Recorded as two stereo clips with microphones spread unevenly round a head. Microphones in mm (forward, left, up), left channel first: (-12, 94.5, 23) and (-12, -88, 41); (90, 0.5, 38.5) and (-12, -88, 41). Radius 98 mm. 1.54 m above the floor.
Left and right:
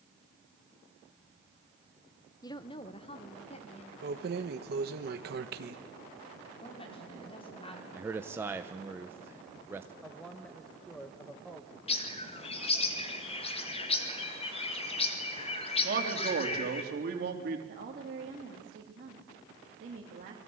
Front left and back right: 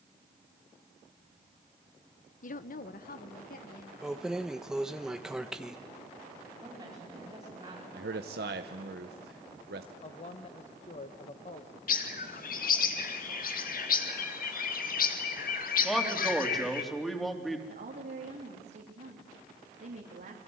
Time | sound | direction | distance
2.4 | a woman speaking | 15° left | 0.9 m
4.0 | keys jangling | 55° right | 1.2 m
6.6 | a woman speaking | 150° left | 5.5 m
7.9 | a man speaking | 165° right | 0.9 m
10.0 | a man speaking | straight ahead | 1.4 m
11.9 | a bird | 25° left | 1.7 m
15.8 | a man speaking | 50° right | 4 m
17.7 | a woman speaking | 135° right | 3.5 m